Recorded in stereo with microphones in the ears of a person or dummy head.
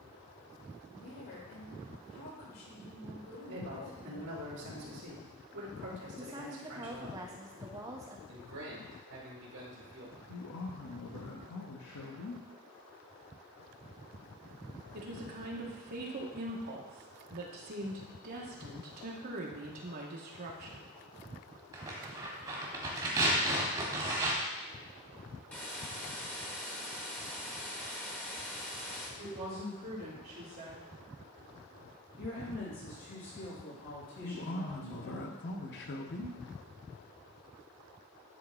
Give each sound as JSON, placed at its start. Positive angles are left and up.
{"t": 0.9, "sound": "a woman speaking", "side_deg": 85, "distance_m": 3.0}
{"t": 3.5, "sound": "a man speaking", "side_deg": -65, "distance_m": 3.0}
{"t": 6.2, "sound": "a woman speaking", "side_deg": -20, "distance_m": 0.9}
{"t": 8.3, "sound": "a man speaking", "side_deg": -70, "distance_m": 2.0}
{"t": 10.3, "sound": "a man speaking", "side_deg": 75, "distance_m": 0.9}
{"t": 14.9, "sound": "a woman speaking", "side_deg": -50, "distance_m": 1.4}
{"t": 21.7, "sound": "tearing paper", "side_deg": -20, "distance_m": 1.3}
{"t": 25.5, "sound": "a hiss", "side_deg": 10, "distance_m": 1.0}
{"t": 29.2, "sound": "a woman speaking", "side_deg": -35, "distance_m": 3.5}
{"t": 32.2, "sound": "a woman speaking", "side_deg": 60, "distance_m": 2.5}
{"t": 34.2, "sound": "a man speaking", "side_deg": 55, "distance_m": 1.0}